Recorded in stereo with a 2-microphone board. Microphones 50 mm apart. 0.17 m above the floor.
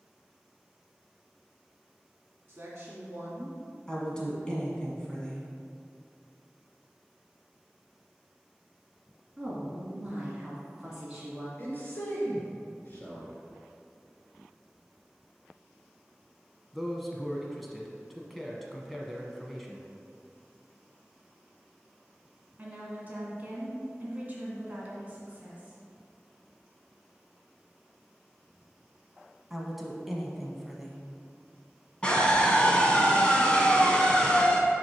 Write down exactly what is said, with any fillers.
Section one. I will do anything for thee. Oh my, how fussy she was. Insane, shall we? Those who were interested took care to compare their information. I now went down again and returned without any success. I will do anything for thee.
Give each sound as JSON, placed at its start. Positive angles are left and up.
{"t": 2.5, "sound": "a man speaking", "side_deg": -35, "distance_m": 1.3}
{"t": 3.9, "sound": "a woman speaking", "side_deg": 15, "distance_m": 1.4}
{"t": 9.4, "sound": "a woman speaking", "side_deg": -10, "distance_m": 1.3}
{"t": 11.6, "sound": "a man speaking", "side_deg": 35, "distance_m": 2.5}
{"t": 16.7, "sound": "a man speaking", "side_deg": 0, "distance_m": 1.0}
{"t": 22.6, "sound": "a woman speaking", "side_deg": -30, "distance_m": 1.9}
{"t": 29.5, "sound": "a woman speaking", "side_deg": -5, "distance_m": 1.0}
{"t": 32.0, "sound": "a scream", "side_deg": 20, "distance_m": 1.2}